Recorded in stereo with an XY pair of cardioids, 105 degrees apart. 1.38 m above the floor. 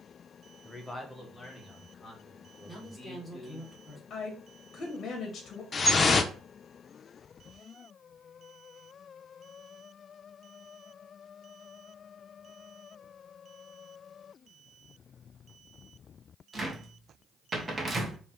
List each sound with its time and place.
0.6 s a man speaking: 10° left, 1.1 m; by 3.7 s 30° left, 3 m
2.7 s a man speaking: 5° left, 2 m
4.1 s a woman speaking: 50° left, 1.0 m
5.7 s dripping: 40° left, 0.5 m
16.5 s a cupboard door: 15° right, 1.1 m